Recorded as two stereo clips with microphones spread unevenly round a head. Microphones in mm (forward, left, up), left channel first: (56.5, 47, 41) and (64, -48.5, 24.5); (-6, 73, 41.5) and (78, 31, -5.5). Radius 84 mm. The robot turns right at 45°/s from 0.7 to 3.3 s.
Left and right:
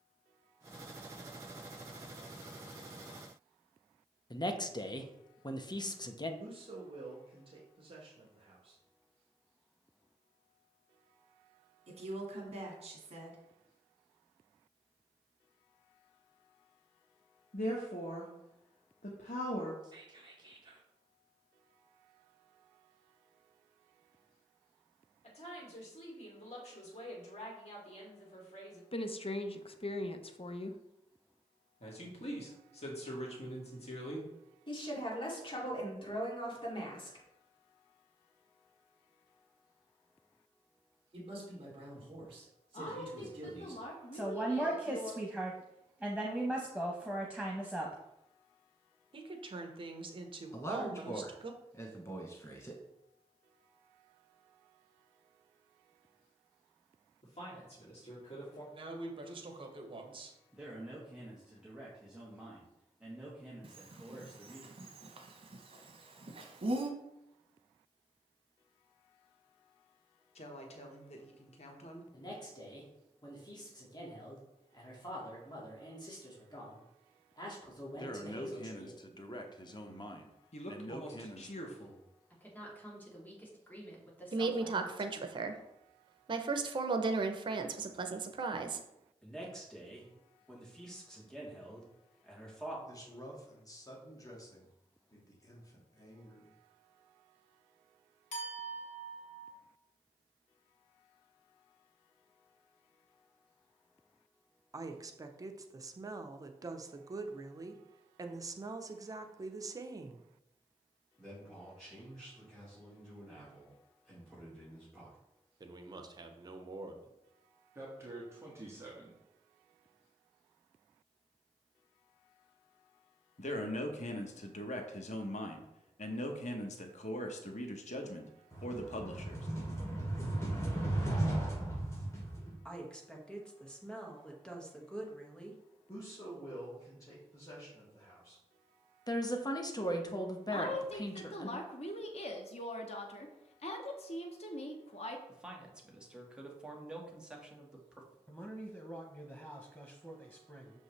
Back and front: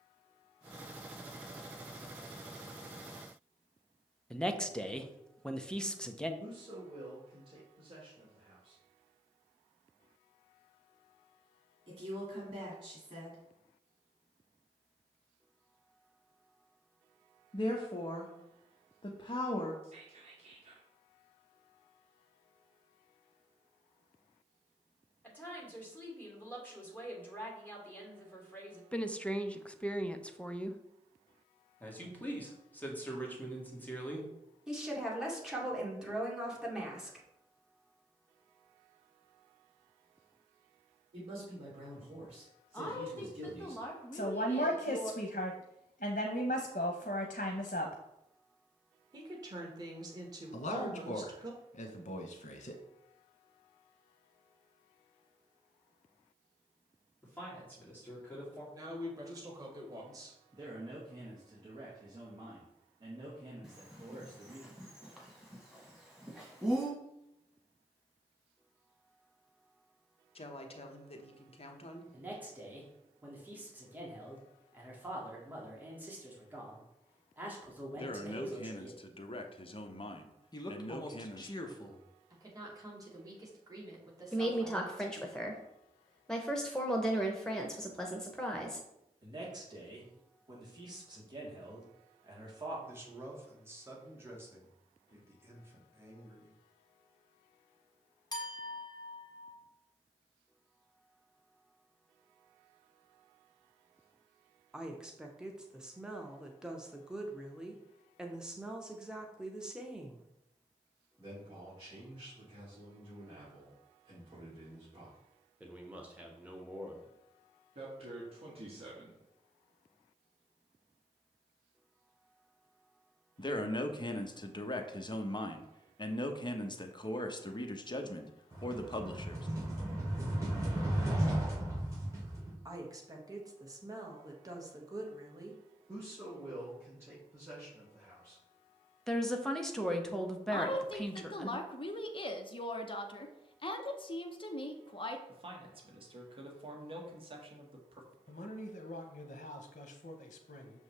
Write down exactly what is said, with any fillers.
The next day, when the feast was again... Whoso will can take possession of the house. If you will come back, she said. Therefore, the power At times, her sleepy and voluptuous way of dragging out the ends of her phrase has been a strange experience for you. As you please, said Sir Richmond insincerely. He should have less trouble in throwing off the mask. It must be my brown horse. I think that the lark really So one more kiss, your... sweetheart, and then we must go, for our time is up. He could turn things into a large oracle, as the boys phrase it. The finance minister could have formed... Now we'd better stock up at once. There are no cannons to direct his own mind, and no cannons that coerce the region. Ooh. Shall I tell him that he can count on me? The next day, when the feast was again held, and her father, mother, and sisters were gone, Ashcastle went there to the There are no cannons to direct his own mind. He looked no almost cannons. cheerful. I could not come to the weakest agreement with this. You made me talk French with her. My first formal dinner in France was a pleasant surprise. The next day, when the feast was again held, and her father... This rough and sudden dressing made the infant angry. I expect it's the smell that does the good, really, and the smell's exactly the same. Then Paul changed the castle into an apple and put it in his pocket. Then we must have no more of it. Chapter twenty-seven. There are no cannons to direct his own mind, and no cannons that coerce the reader's judgment or the publisher's. I expect it's the smell that does the good, really. Whoso will can take possession of the house. There's a funny story told of Barrett, the painter. I think that the lark really is your daughter, and it seems to me quite... The finance minister could have formed no conception of the perfect... From underneath a rock near the house gushed forth a spring,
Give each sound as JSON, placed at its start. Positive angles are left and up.
{"t": 4.3, "sound": "a man speaking", "azimuth_deg": 50, "distance_m": 0.8}
{"t": 6.4, "sound": "a man speaking", "azimuth_deg": -60, "distance_m": 1.3}
{"t": 11.9, "sound": "a woman speaking", "azimuth_deg": -70, "distance_m": 1.9}
{"t": 17.5, "sound": "a woman speaking", "azimuth_deg": 105, "distance_m": 1.0}
{"t": 19.8, "sound": "whispering", "azimuth_deg": -40, "distance_m": 2.0}
{"t": 25.2, "sound": "a woman speaking", "azimuth_deg": 80, "distance_m": 2.5}
{"t": 28.9, "sound": "a woman speaking", "azimuth_deg": 65, "distance_m": 0.7}
{"t": 31.8, "sound": "a man speaking", "azimuth_deg": 75, "distance_m": 2.0}
{"t": 34.7, "sound": "a woman speaking", "azimuth_deg": 55, "distance_m": 2.5}
{"t": 41.1, "sound": "a man speaking", "azimuth_deg": -55, "distance_m": 2.5}
{"t": 42.7, "sound": "a woman speaking", "azimuth_deg": 75, "distance_m": 1.0}
{"t": 44.1, "sound": "a woman speaking", "azimuth_deg": -175, "distance_m": 0.6}
{"t": 49.1, "sound": "a woman speaking", "azimuth_deg": -65, "distance_m": 1.2}
{"t": 50.5, "sound": "a man speaking", "azimuth_deg": 160, "distance_m": 1.1}
{"t": 57.2, "sound": "a man speaking", "azimuth_deg": 75, "distance_m": 2.5}
{"t": 58.7, "sound": "a man speaking", "azimuth_deg": -65, "distance_m": 1.4}
{"t": 60.5, "sound": "a man speaking", "azimuth_deg": -10, "distance_m": 1.7}
{"t": 63.6, "sound": "a bird", "azimuth_deg": -100, "distance_m": 0.9}
{"t": 70.3, "sound": "a woman speaking", "azimuth_deg": 120, "distance_m": 1.1}
{"t": 72.1, "sound": "a man speaking", "azimuth_deg": 45, "distance_m": 2.0}
{"t": 77.9, "sound": "a man speaking", "azimuth_deg": 115, "distance_m": 0.8}
{"t": 80.5, "sound": "a man speaking", "azimuth_deg": 95, "distance_m": 1.0}
{"t": 82.3, "sound": "a woman speaking", "azimuth_deg": 20, "distance_m": 2.5}
{"t": 84.3, "sound": "a woman speaking", "azimuth_deg": -105, "distance_m": 0.6}
{"t": 89.2, "sound": "a man speaking", "azimuth_deg": 5, "distance_m": 3.0}
{"t": 92.9, "sound": "a man speaking", "azimuth_deg": 40, "distance_m": 1.8}
{"t": 98.3, "sound": "a clink", "azimuth_deg": 115, "distance_m": 1.4}
{"t": 104.7, "sound": "a woman speaking", "azimuth_deg": -70, "distance_m": 0.7}
{"t": 111.2, "sound": "a man speaking", "azimuth_deg": 5, "distance_m": 3.5}
{"t": 115.6, "sound": "a man speaking", "azimuth_deg": -70, "distance_m": 0.9}
{"t": 117.8, "sound": "a man speaking", "azimuth_deg": -25, "distance_m": 1.9}
{"t": 123.4, "sound": "a man speaking", "azimuth_deg": 105, "distance_m": 0.9}
{"t": 128.5, "sound": "a rattle", "azimuth_deg": 35, "distance_m": 3.0}
{"t": 132.7, "sound": "a woman speaking", "azimuth_deg": 10, "distance_m": 1.7}
{"t": 135.9, "sound": "a man speaking", "azimuth_deg": 40, "distance_m": 3.5}
{"t": 139.1, "sound": "a woman speaking", "azimuth_deg": 45, "distance_m": 1.0}
{"t": 140.5, "sound": "a woman speaking", "azimuth_deg": 105, "distance_m": 0.8}
{"t": 145.3, "sound": "a man speaking", "azimuth_deg": -5, "distance_m": 1.7}
{"t": 148.3, "sound": "a man speaking", "azimuth_deg": 175, "distance_m": 0.7}